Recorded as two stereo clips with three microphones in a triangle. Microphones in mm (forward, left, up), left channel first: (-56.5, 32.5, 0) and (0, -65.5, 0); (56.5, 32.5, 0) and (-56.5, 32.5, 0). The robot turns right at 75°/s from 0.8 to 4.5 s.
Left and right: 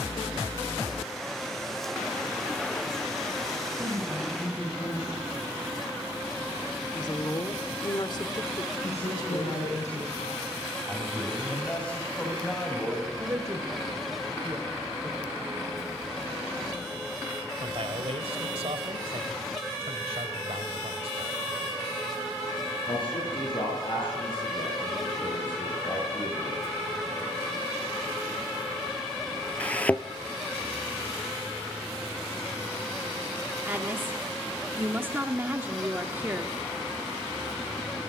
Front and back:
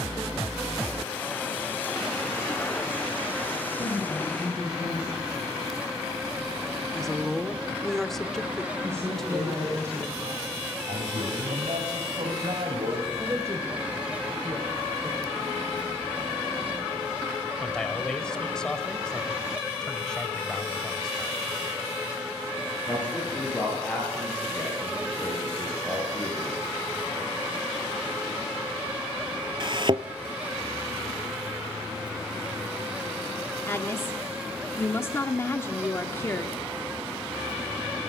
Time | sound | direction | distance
3.8 | a woman speaking | 15° left | 9 m
7.0 | a woman speaking | 85° left | 1.3 m
8.8 | a woman speaking | 115° left | 5.5 m
10.9 | a man speaking | 165° right | 3 m
13.2 | a woman speaking | 120° right | 1.8 m
17.6 | a man speaking | 85° right | 1.8 m
22.9 | a man speaking | 80° left | 8 m
29.6 | a thud | 165° right | 0.7 m
33.7 | a woman speaking | 20° right | 1.2 m